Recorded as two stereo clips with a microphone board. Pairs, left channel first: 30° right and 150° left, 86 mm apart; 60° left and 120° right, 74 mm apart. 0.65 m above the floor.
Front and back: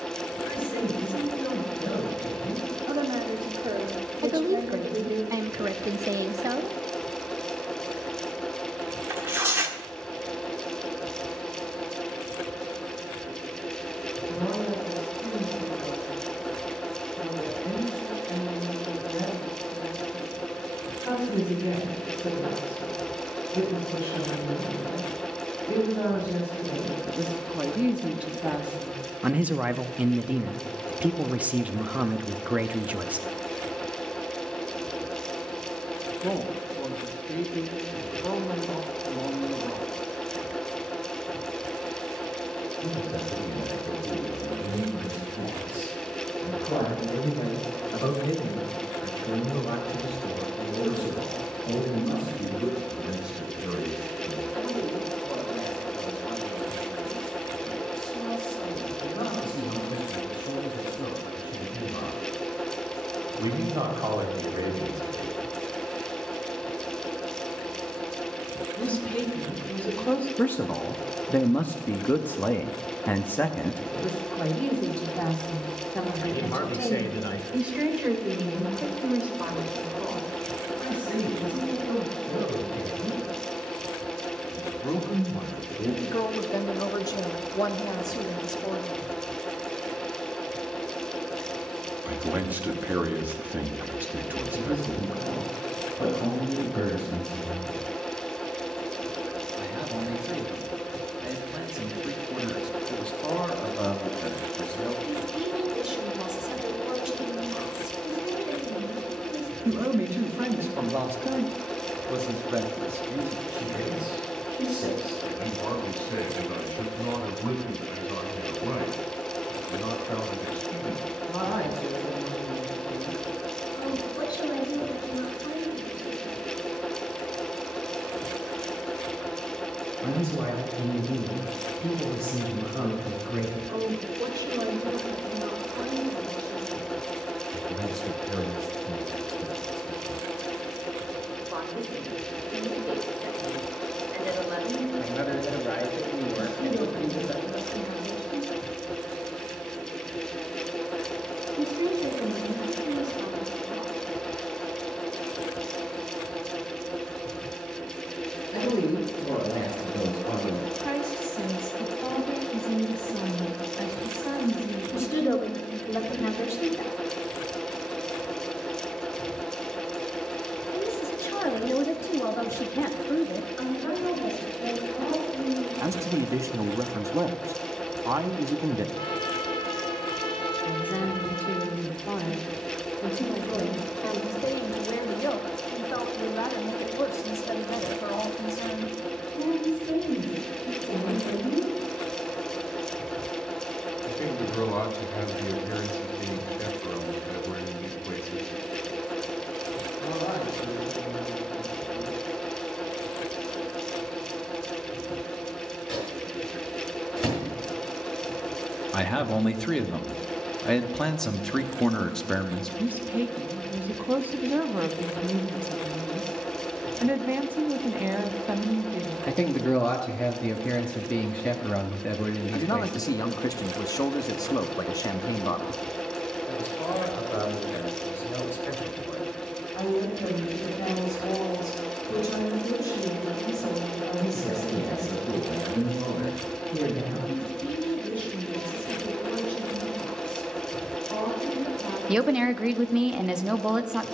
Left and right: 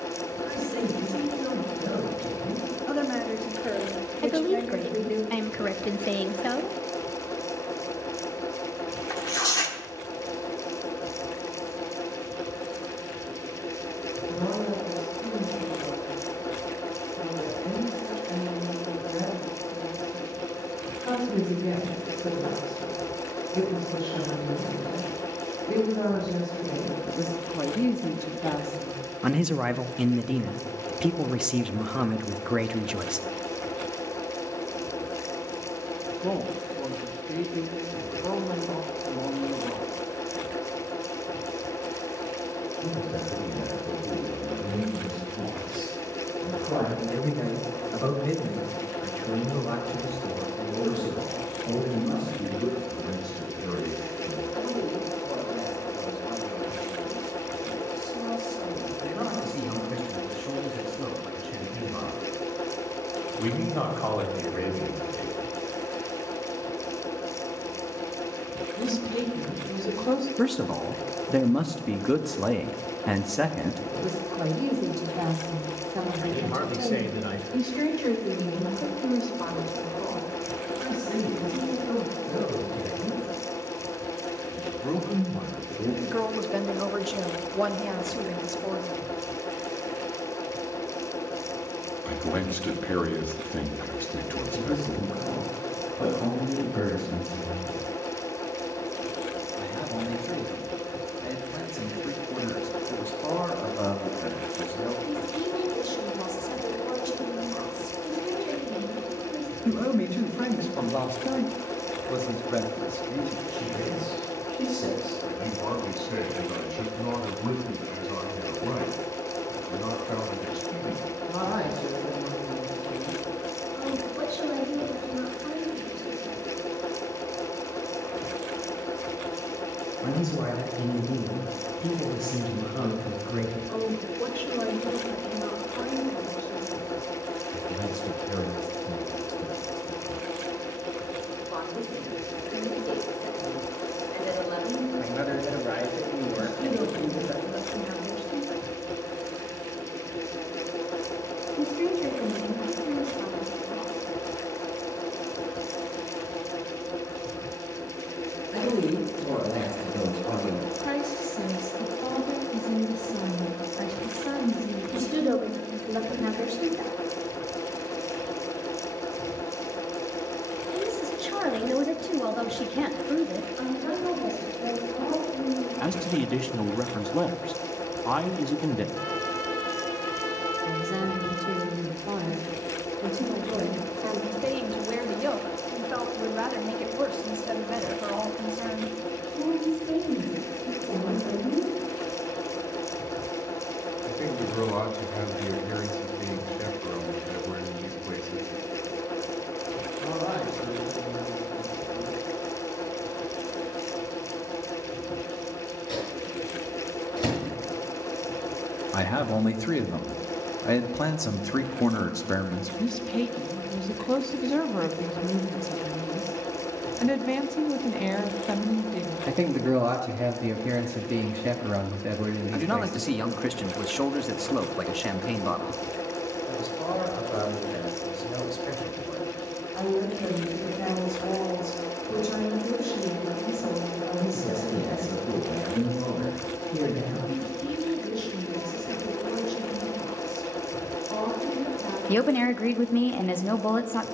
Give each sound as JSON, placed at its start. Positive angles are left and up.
{"t": 0.4, "sound": "a man speaking", "azimuth_deg": 35, "distance_m": 6.5}
{"t": 2.9, "sound": "a woman speaking", "azimuth_deg": 135, "distance_m": 1.4}
{"t": 4.2, "sound": "a woman speaking", "azimuth_deg": 120, "distance_m": 0.7}
{"t": 9.1, "sound": "tearing paper", "azimuth_deg": 90, "distance_m": 1.3}
{"t": 14.3, "sound": "a woman speaking", "azimuth_deg": 25, "distance_m": 4.5}
{"t": 21.1, "sound": "a woman speaking", "azimuth_deg": 30, "distance_m": 4.5}
{"t": 27.1, "sound": "a woman speaking", "azimuth_deg": 80, "distance_m": 0.9}
{"t": 29.2, "sound": "a man speaking", "azimuth_deg": -170, "distance_m": 0.5}
{"t": 36.2, "sound": "a man speaking", "azimuth_deg": 35, "distance_m": 0.9}
{"t": 42.8, "sound": "a man speaking", "azimuth_deg": 30, "distance_m": 2.5}
{"t": 44.9, "sound": "a man speaking", "azimuth_deg": 25, "distance_m": 4.5}
{"t": 47.0, "sound": "a man speaking", "azimuth_deg": 10, "distance_m": 3.0}
{"t": 50.8, "sound": "a man speaking", "azimuth_deg": 20, "distance_m": 6.0}
{"t": 52.8, "sound": "a man speaking", "azimuth_deg": 70, "distance_m": 3.5}
{"t": 54.5, "sound": "a man speaking", "azimuth_deg": 45, "distance_m": 6.0}
{"t": 59.0, "sound": "a man speaking", "azimuth_deg": -25, "distance_m": 2.5}
{"t": 63.4, "sound": "a man speaking", "azimuth_deg": 110, "distance_m": 3.0}
{"t": 68.8, "sound": "a woman speaking", "azimuth_deg": 40, "distance_m": 1.5}
{"t": 70.4, "sound": "a man speaking", "azimuth_deg": -30, "distance_m": 0.6}
{"t": 73.9, "sound": "a woman speaking", "azimuth_deg": -100, "distance_m": 1.8}
{"t": 76.2, "sound": "a man speaking", "azimuth_deg": 25, "distance_m": 1.6}
{"t": 77.5, "sound": "a woman speaking", "azimuth_deg": 75, "distance_m": 2.0}
{"t": 80.7, "sound": "a man speaking", "azimuth_deg": 70, "distance_m": 4.0}
{"t": 84.5, "sound": "a man speaking", "azimuth_deg": 20, "distance_m": 1.6}
{"t": 86.0, "sound": "a woman speaking", "azimuth_deg": -30, "distance_m": 0.8}
{"t": 92.0, "sound": "a man speaking", "azimuth_deg": 95, "distance_m": 1.1}
{"t": 94.5, "sound": "a man speaking", "azimuth_deg": 5, "distance_m": 5.0}
{"t": 99.6, "sound": "a man speaking", "azimuth_deg": 70, "distance_m": 1.2}
{"t": 102.9, "sound": "a man speaking", "azimuth_deg": 35, "distance_m": 1.1}
{"t": 105.0, "sound": "a woman speaking", "azimuth_deg": 70, "distance_m": 2.0}
{"t": 108.0, "sound": "a woman speaking", "azimuth_deg": 30, "distance_m": 5.5}
{"t": 109.7, "sound": "a man speaking", "azimuth_deg": 105, "distance_m": 1.1}
{"t": 113.5, "sound": "a man speaking", "azimuth_deg": 15, "distance_m": 6.5}
{"t": 115.2, "sound": "a man speaking", "azimuth_deg": 40, "distance_m": 3.5}
{"t": 121.3, "sound": "a man speaking", "azimuth_deg": 30, "distance_m": 6.0}
{"t": 123.8, "sound": "a woman speaking", "azimuth_deg": 10, "distance_m": 7.0}
{"t": 130.0, "sound": "a man speaking", "azimuth_deg": 55, "distance_m": 3.0}
{"t": 133.7, "sound": "a woman speaking", "azimuth_deg": 120, "distance_m": 1.8}
{"t": 137.5, "sound": "a man speaking", "azimuth_deg": 55, "distance_m": 2.0}
{"t": 141.5, "sound": "a woman speaking", "azimuth_deg": 75, "distance_m": 2.0}
{"t": 145.0, "sound": "a man speaking", "azimuth_deg": 20, "distance_m": 1.1}
{"t": 146.3, "sound": "a woman speaking", "azimuth_deg": -15, "distance_m": 2.5}
{"t": 151.6, "sound": "a woman speaking", "azimuth_deg": 110, "distance_m": 1.7}
{"t": 158.5, "sound": "a man speaking", "azimuth_deg": 10, "distance_m": 7.5}
{"t": 160.7, "sound": "a woman speaking", "azimuth_deg": 55, "distance_m": 4.0}
{"t": 164.9, "sound": "a woman speaking", "azimuth_deg": -80, "distance_m": 2.0}
{"t": 170.7, "sound": "a woman speaking", "azimuth_deg": -40, "distance_m": 1.0}
{"t": 173.6, "sound": "a woman speaking", "azimuth_deg": 45, "distance_m": 7.5}
{"t": 175.8, "sound": "a man speaking", "azimuth_deg": 130, "distance_m": 0.6}
{"t": 178.9, "sound": "a trumpet", "azimuth_deg": -5, "distance_m": 4.5}
{"t": 180.7, "sound": "a woman speaking", "azimuth_deg": -95, "distance_m": 1.5}
{"t": 184.3, "sound": "a woman speaking", "azimuth_deg": -55, "distance_m": 1.0}
{"t": 189.3, "sound": "a woman speaking", "azimuth_deg": 10, "distance_m": 5.5}
{"t": 194.1, "sound": "a man speaking", "azimuth_deg": 25, "distance_m": 1.5}
{"t": 200.0, "sound": "a man speaking", "azimuth_deg": 10, "distance_m": 4.0}
{"t": 205.9, "sound": "a microwave", "azimuth_deg": 50, "distance_m": 6.0}
{"t": 208.9, "sound": "a man speaking", "azimuth_deg": 50, "distance_m": 0.8}
{"t": 212.8, "sound": "a woman speaking", "azimuth_deg": 125, "distance_m": 0.7}
{"t": 219.3, "sound": "a man speaking", "azimuth_deg": -95, "distance_m": 0.8}
{"t": 222.5, "sound": "a man speaking", "azimuth_deg": -35, "distance_m": 0.7}
{"t": 226.5, "sound": "a man speaking", "azimuth_deg": 30, "distance_m": 3.0}
{"t": 229.7, "sound": "a woman speaking", "azimuth_deg": 10, "distance_m": 4.0}
{"t": 234.2, "sound": "a man speaking", "azimuth_deg": 55, "distance_m": 4.0}
{"t": 237.3, "sound": "a woman speaking", "azimuth_deg": 40, "distance_m": 5.5}
{"t": 242.1, "sound": "a woman speaking", "azimuth_deg": 75, "distance_m": 0.6}